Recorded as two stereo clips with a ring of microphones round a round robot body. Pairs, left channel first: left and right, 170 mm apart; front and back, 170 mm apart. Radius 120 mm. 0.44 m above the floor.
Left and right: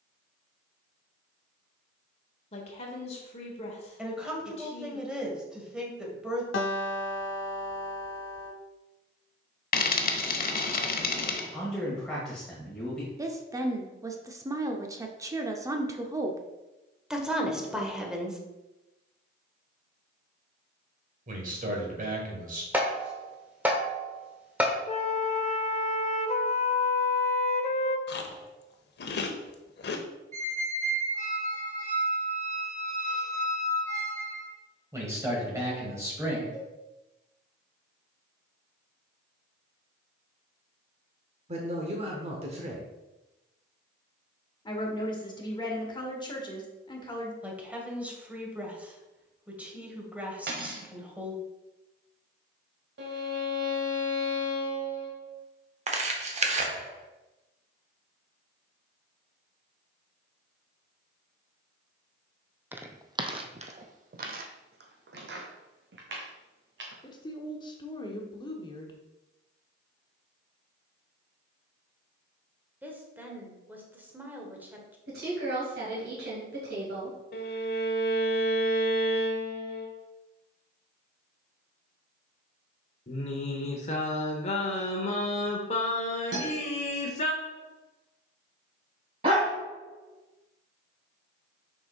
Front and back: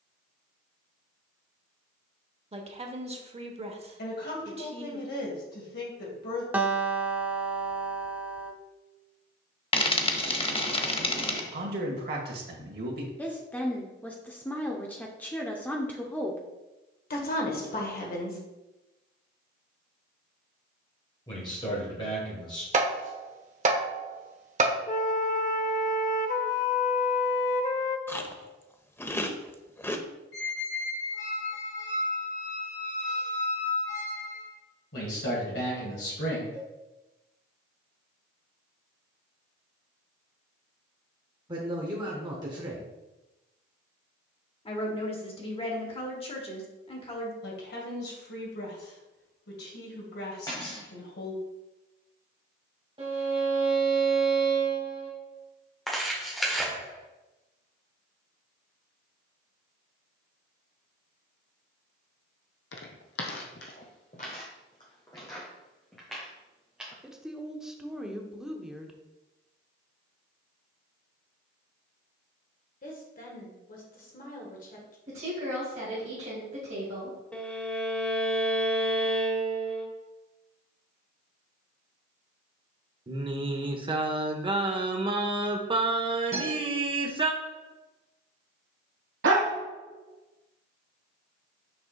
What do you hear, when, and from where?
2.5 s a woman speaking: 140° left, 1.3 m
4.0 s a woman speaking: 5° right, 2.5 m
6.5 s a guitar: 100° left, 1.2 m
9.7 s frying: 60° left, 1.1 m
11.5 s a man speaking: 175° left, 1.9 m
13.2 s a woman speaking: 65° right, 0.7 m
17.1 s a woman speaking: 5° right, 1.6 m
21.3 s a man speaking: 65° right, 2 m
22.7 s tapping: 170° right, 1.2 m
24.9 s a flute: 40° left, 1.0 m
28.1 s chewing: 75° left, 0.8 m
30.3 s a squeak: 45° right, 3 m
34.9 s a man speaking: 15° right, 2 m
36.5 s a cowbell: 25° right, 2.5 m
41.5 s a man speaking: 125° right, 0.9 m
44.6 s a woman speaking: 40° left, 1.8 m
47.4 s a woman speaking: 10° right, 2 m
50.5 s cutlery clinking: 75° right, 1.4 m
53.0 s a violin: 110° right, 1.8 m
55.9 s tearing paper: 90° right, 1.0 m
62.7 s footsteps: 10° right, 1.0 m; by 66.9 s 95° right, 2 m
67.0 s a woman speaking: 95° left, 0.9 m
72.8 s a woman speaking: 15° right, 1.8 m
75.1 s a woman speaking: 125° right, 2.5 m
77.3 s a violin: 80° left, 1.2 m
83.1 s singing: 130° left, 0.9 m
86.3 s a guitar: 115° right, 2.5 m
89.2 s a dog barking: 155° right, 1.4 m